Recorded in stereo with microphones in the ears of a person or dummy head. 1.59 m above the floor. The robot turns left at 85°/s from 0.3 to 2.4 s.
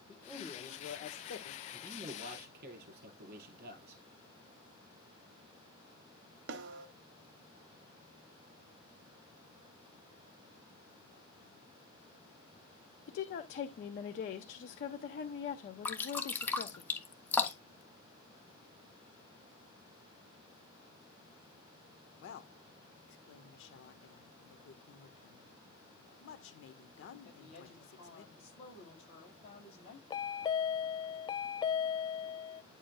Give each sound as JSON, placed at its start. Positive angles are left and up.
{"t": 0.1, "sound": "a man speaking", "azimuth_deg": 175, "distance_m": 1.3}
{"t": 1.7, "sound": "a man speaking", "azimuth_deg": 0, "distance_m": 4.0}
{"t": 6.5, "sound": "a snare drum", "side_deg": -65, "distance_m": 1.0}
{"t": 13.1, "sound": "a woman speaking", "side_deg": 45, "distance_m": 0.7}
{"t": 15.8, "sound": "dripping", "side_deg": 10, "distance_m": 1.3}
{"t": 22.2, "sound": "a woman speaking", "side_deg": 75, "distance_m": 1.3}
{"t": 27.2, "sound": "a woman speaking", "side_deg": 40, "distance_m": 8.5}
{"t": 30.1, "sound": "a chime", "side_deg": 25, "distance_m": 0.6}